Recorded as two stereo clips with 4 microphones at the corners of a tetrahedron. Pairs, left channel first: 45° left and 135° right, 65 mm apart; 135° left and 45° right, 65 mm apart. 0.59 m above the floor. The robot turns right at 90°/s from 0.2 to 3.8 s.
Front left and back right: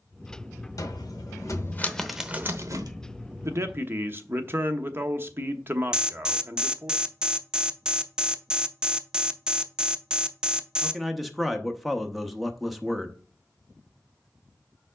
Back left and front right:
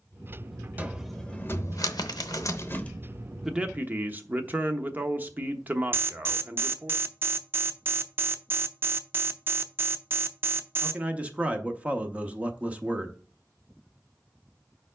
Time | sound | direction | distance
0.8 | a cupboard door | 15° left | 0.8 m
3.5 | a man speaking | 125° right | 0.8 m
5.9 | an alarm | 65° right | 0.5 m
10.8 | a man speaking | 45° right | 0.7 m